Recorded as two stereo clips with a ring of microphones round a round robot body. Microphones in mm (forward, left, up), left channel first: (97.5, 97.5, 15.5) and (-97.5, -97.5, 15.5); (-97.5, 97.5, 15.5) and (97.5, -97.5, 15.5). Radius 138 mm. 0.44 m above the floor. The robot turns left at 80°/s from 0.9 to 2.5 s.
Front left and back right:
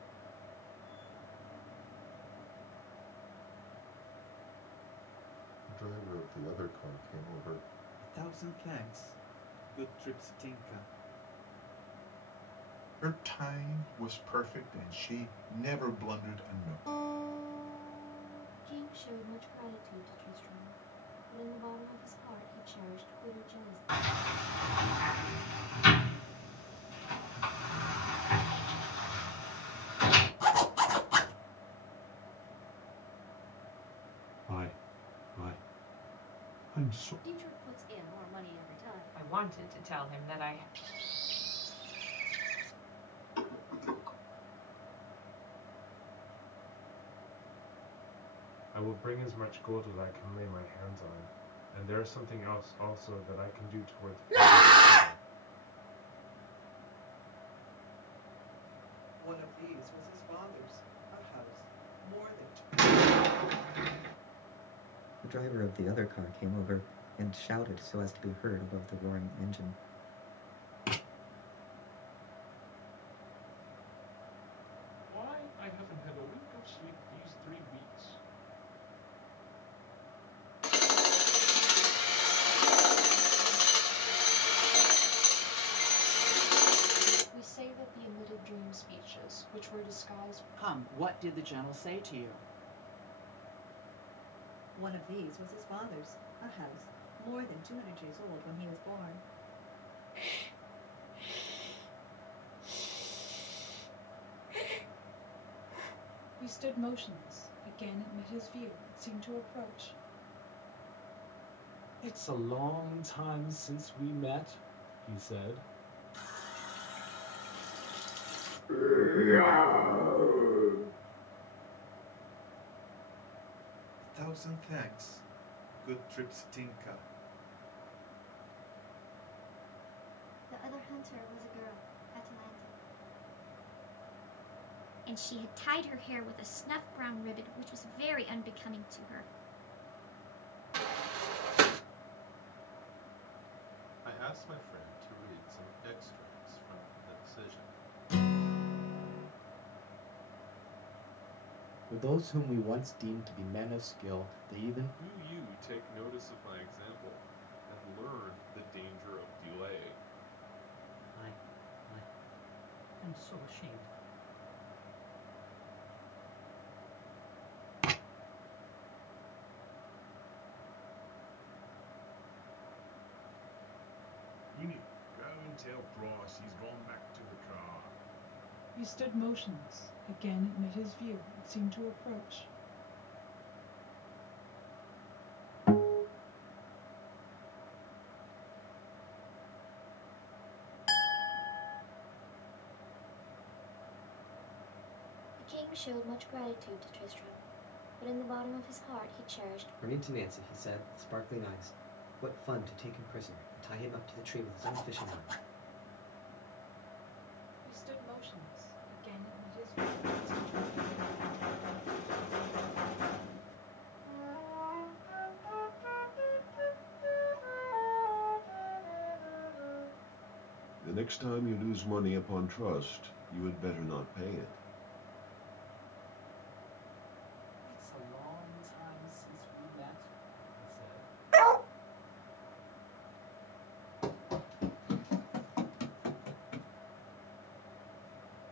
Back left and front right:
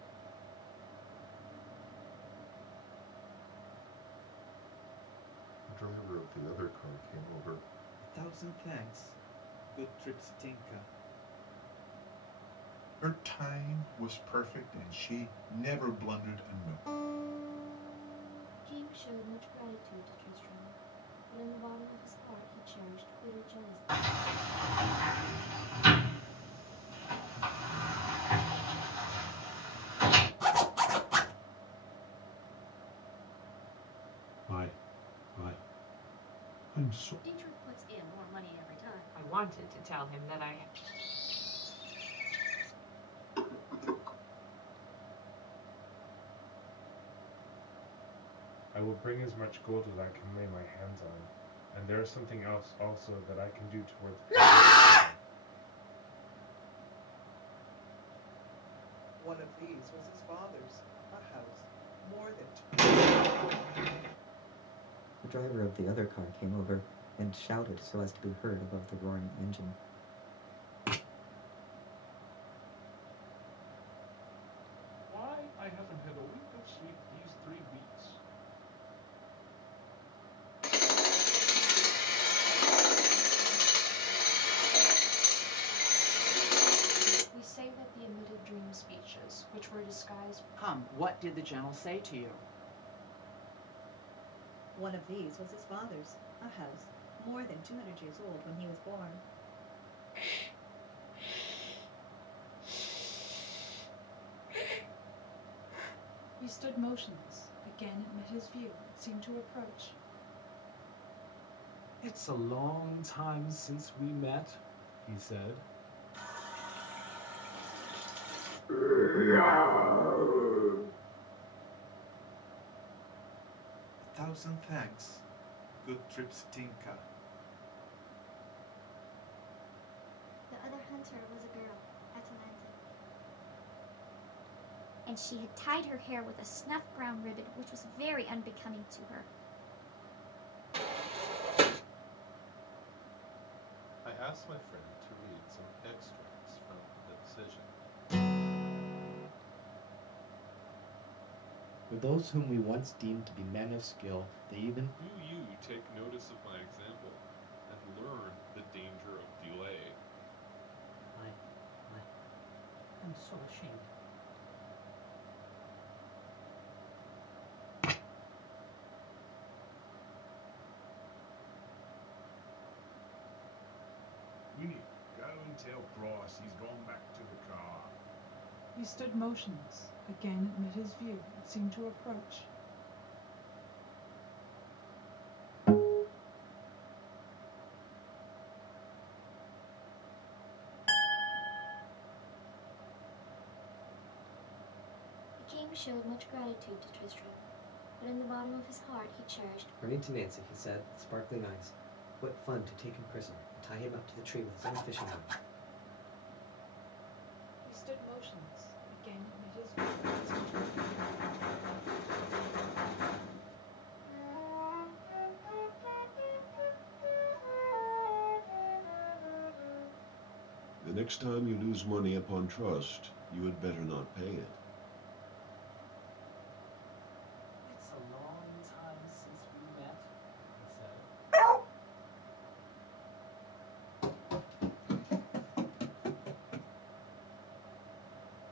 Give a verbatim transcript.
The driver of the other car came over. A thousand thanks. Good trip, Stetinka. Her time was perfect and she never blundered a note. Jink showed much gratitude to Tristram, but in the bottom of his heart he cherished bitter jealousy. I... I... I'm so... Dietrich puts in more money every time. I wanted to tell him that I... I will bring as much gold as I can lay my hands on, and there is something else also that I can do toward the future. One of these was his father's, a house more than two. The driver of the other car came over and shouted so as to be heard above the roaring engine. Why, I haven't had a wink of sleep these three weeks. We say that the omitted dream speeches, which were disguised... Come, what did the general say to you? One of these was his father's, a house more than two hundred years old when he was born. We stood motionless. Again it met his view. It seemed to approach. It's a long time since we met, he said. A thousand thanks. Good trip, Stetinka. The other hunter was a girl, Atalante. And she had tied her hair with a snuff brown ribbon, which was very unbecoming to her. I asked my friend to read some extracts from the decision. Those whom we once deemed to be men of skill, they even... Do you take notice of my example, and learn the danger of delay? I... I... am so ashamed. Uni, go and tell Price he's gone back to the car. We stood motionless. Again it met his view. It seemed to approach. The king showed much gratitude to Tristram, but in the bottom of his heart he cherished... Turning to Nancy, he said, with sparkling eyes, "What fun to take him prisoner and tie him up to the tree with his own fishing line." We stood motionless. Again it met his view. The next time you lose money upon trust, you had better not pay it. It's a long time since we met, he said.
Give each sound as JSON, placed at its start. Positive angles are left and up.
{"t": 5.7, "sound": "a man speaking", "azimuth_deg": 115, "distance_m": 1.4}
{"t": 8.0, "sound": "a man speaking", "azimuth_deg": 90, "distance_m": 0.8}
{"t": 13.0, "sound": "a man speaking", "azimuth_deg": 85, "distance_m": 1.8}
{"t": 16.9, "sound": "a guitar", "azimuth_deg": 90, "distance_m": 1.2}
{"t": 18.6, "sound": "a woman speaking", "azimuth_deg": 75, "distance_m": 1.6}
{"t": 23.9, "sound": "a sliding door", "azimuth_deg": 30, "distance_m": 1.7}
{"t": 30.4, "sound": "a zipper", "azimuth_deg": 45, "distance_m": 1.6}
{"t": 34.5, "sound": "a man speaking", "azimuth_deg": 135, "distance_m": 1.4}
{"t": 37.2, "sound": "a woman speaking", "azimuth_deg": 150, "distance_m": 1.1}
{"t": 39.1, "sound": "a woman speaking", "azimuth_deg": 60, "distance_m": 2.5}
{"t": 40.8, "sound": "a bird", "azimuth_deg": -155, "distance_m": 0.6}
{"t": 43.4, "sound": "a rattle", "azimuth_deg": 55, "distance_m": 2.0}
{"t": 48.7, "sound": "a man speaking", "azimuth_deg": 85, "distance_m": 2.0}
{"t": 54.3, "sound": "a scream", "azimuth_deg": 180, "distance_m": 0.8}
{"t": 59.2, "sound": "a woman speaking", "azimuth_deg": -120, "distance_m": 1.3}
{"t": 62.7, "sound": "a door slam", "azimuth_deg": -100, "distance_m": 0.6}
{"t": 65.2, "sound": "a man speaking", "azimuth_deg": 75, "distance_m": 0.9}
{"t": 70.9, "sound": "writing", "azimuth_deg": 30, "distance_m": 1.2}
{"t": 75.1, "sound": "a man speaking", "azimuth_deg": 30, "distance_m": 1.6}
{"t": 80.6, "sound": "hammering", "azimuth_deg": 80, "distance_m": 0.6}
{"t": 87.3, "sound": "a woman speaking", "azimuth_deg": 65, "distance_m": 2.0}
{"t": 90.6, "sound": "a woman speaking", "azimuth_deg": -130, "distance_m": 0.9}
{"t": 94.8, "sound": "a woman speaking", "azimuth_deg": -85, "distance_m": 1.4}
{"t": 100.2, "sound": "a hiss", "azimuth_deg": 110, "distance_m": 2.0}
{"t": 106.4, "sound": "a woman speaking", "azimuth_deg": 110, "distance_m": 1.6}
{"t": 112.0, "sound": "a man speaking", "azimuth_deg": 100, "distance_m": 1.2}
{"t": 116.1, "sound": "a running tap", "azimuth_deg": 35, "distance_m": 0.9}
{"t": 118.7, "sound": "a scream", "azimuth_deg": 65, "distance_m": 1.0}
{"t": 124.0, "sound": "a man speaking", "azimuth_deg": -135, "distance_m": 1.6}
{"t": 130.5, "sound": "a woman speaking", "azimuth_deg": 110, "distance_m": 1.9}
{"t": 135.1, "sound": "a woman speaking", "azimuth_deg": 30, "distance_m": 0.9}
{"t": 140.7, "sound": "a sliding door", "azimuth_deg": -110, "distance_m": 0.5}
{"t": 144.1, "sound": "a man speaking", "azimuth_deg": -135, "distance_m": 1.1}
{"t": 148.1, "sound": "a guitar", "azimuth_deg": 45, "distance_m": 0.6}
{"t": 151.9, "sound": "a man speaking", "azimuth_deg": -70, "distance_m": 0.8}
{"t": 155.0, "sound": "a man speaking", "azimuth_deg": -70, "distance_m": 0.9}
{"t": 161.2, "sound": "a man speaking", "azimuth_deg": 85, "distance_m": 1.9}
{"t": 167.8, "sound": "writing", "azimuth_deg": -140, "distance_m": 0.6}
{"t": 174.5, "sound": "a man speaking", "azimuth_deg": -120, "distance_m": 1.6}
{"t": 178.8, "sound": "a woman speaking", "azimuth_deg": 70, "distance_m": 1.2}
{"t": 185.7, "sound": "a guitar", "azimuth_deg": 80, "distance_m": 2.0}
{"t": 190.9, "sound": "a clink", "azimuth_deg": 50, "distance_m": 1.0}
{"t": 195.4, "sound": "a woman speaking", "azimuth_deg": 135, "distance_m": 1.2}
{"t": 199.8, "sound": "a man speaking", "azimuth_deg": 70, "distance_m": 1.7}
{"t": 204.6, "sound": "a zipper", "azimuth_deg": -35, "distance_m": 1.2}
{"t": 207.7, "sound": "a woman speaking", "azimuth_deg": -135, "distance_m": 1.1}
{"t": 209.8, "sound": "knocking", "azimuth_deg": 95, "distance_m": 0.6}
{"t": 214.0, "sound": "a flute", "azimuth_deg": 90, "distance_m": 2.0}
{"t": 220.8, "sound": "a man speaking", "azimuth_deg": -25, "distance_m": 0.8}
{"t": 227.7, "sound": "a man speaking", "azimuth_deg": 60, "distance_m": 2.0}
{"t": 231.3, "sound": "a dog barking", "azimuth_deg": -125, "distance_m": 0.6}
{"t": 234.0, "sound": "running footsteps", "azimuth_deg": 140, "distance_m": 0.6}